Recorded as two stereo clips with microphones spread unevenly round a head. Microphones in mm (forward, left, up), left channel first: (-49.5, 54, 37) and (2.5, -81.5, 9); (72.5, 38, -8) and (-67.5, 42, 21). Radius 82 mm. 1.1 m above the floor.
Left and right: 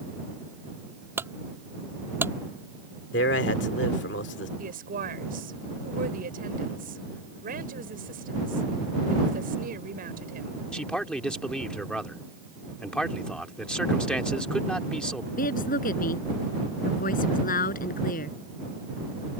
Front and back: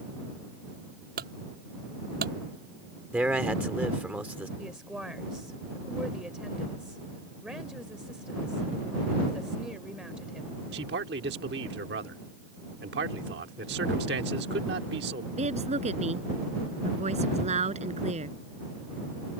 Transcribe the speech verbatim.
There I had to live for most of the... The esquires, who were the attendants, ran to his assistance, and with a sneer remounted him. She partly disbelieved her brother, and partly thought that circumstances could not be so... Bibbs, look at me. Her voice was loud and clear.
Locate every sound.
1.2 s a clunk: 145° right
3.1 s a man speaking: 100° left
4.6 s a woman speaking: 95° right
10.7 s a man speaking: 165° right
15.3 s a woman speaking: 140° left